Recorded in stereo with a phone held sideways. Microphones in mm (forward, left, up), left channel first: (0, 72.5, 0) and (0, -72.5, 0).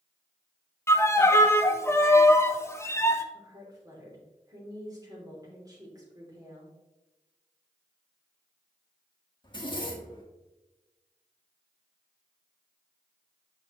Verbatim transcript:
Her heart fluttered, her knees trembled, her cheeks grew pale.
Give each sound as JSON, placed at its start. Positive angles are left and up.
{"t": 0.9, "sound": "a violin", "side_deg": 20, "distance_m": 0.7}
{"t": 3.3, "sound": "a woman speaking", "side_deg": -25, "distance_m": 3.0}
{"t": 9.4, "sound": "a zipper", "side_deg": 35, "distance_m": 1.6}